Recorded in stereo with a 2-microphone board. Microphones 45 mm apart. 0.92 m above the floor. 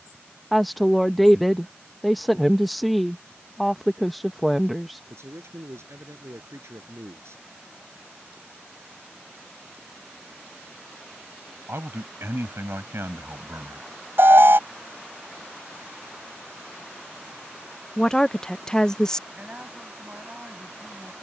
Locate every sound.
0.5 s a woman speaking: centre (ahead or behind)
5.1 s a man speaking: 70° right (ahead or behind)
11.7 s a man speaking: 60° right (ahead or behind)
14.2 s an alarm: 55° right (ahead or behind)
18.0 s a woman speaking: 15° left (ahead or behind)
19.4 s a woman speaking: 25° right (ahead or behind)